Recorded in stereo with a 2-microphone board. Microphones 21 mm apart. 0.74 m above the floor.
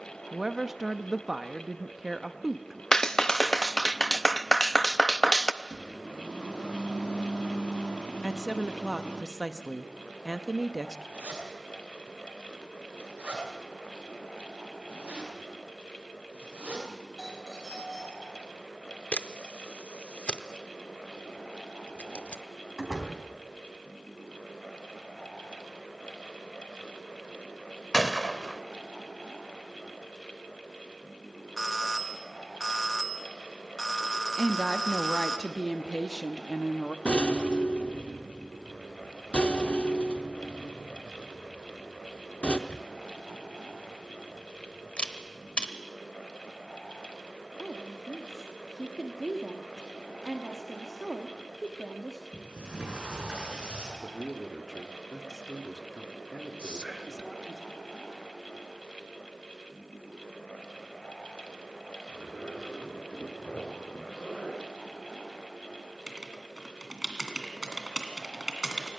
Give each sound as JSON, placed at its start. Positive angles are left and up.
{"t": 0.3, "sound": "a woman speaking", "side_deg": -15, "distance_m": 0.6}
{"t": 2.9, "sound": "a clap", "side_deg": 30, "distance_m": 0.6}
{"t": 5.6, "sound": "a microwave", "side_deg": 50, "distance_m": 0.9}
{"t": 8.2, "sound": "a woman speaking", "side_deg": 10, "distance_m": 0.8}
{"t": 11.1, "sound": "a zipper", "side_deg": -80, "distance_m": 9.0}
{"t": 17.2, "sound": "a doorbell", "side_deg": -5, "distance_m": 7.0}
{"t": 19.1, "sound": "a camera shutter", "side_deg": 80, "distance_m": 0.7}
{"t": 22.8, "sound": "a door slam", "side_deg": -20, "distance_m": 3.5}
{"t": 27.9, "sound": "a gunshot", "side_deg": 30, "distance_m": 0.7}
{"t": 31.6, "sound": "a doorbell", "side_deg": 20, "distance_m": 1.2}
{"t": 34.4, "sound": "a woman speaking", "side_deg": 40, "distance_m": 0.8}
{"t": 37.0, "sound": "a rattle", "side_deg": 65, "distance_m": 0.8}
{"t": 42.7, "sound": "a camera shutter", "side_deg": 65, "distance_m": 1.1}
{"t": 47.6, "sound": "a woman speaking", "side_deg": 10, "distance_m": 1.4}
{"t": 52.3, "sound": "a sliding door", "side_deg": -50, "distance_m": 7.0}
{"t": 54.0, "sound": "a man speaking", "side_deg": 0, "distance_m": 1.5}
{"t": 56.6, "sound": "whispering", "side_deg": -45, "distance_m": 0.7}
{"t": 62.1, "sound": "a zipper", "side_deg": 85, "distance_m": 3.5}
{"t": 66.1, "sound": "writing", "side_deg": -20, "distance_m": 2.5}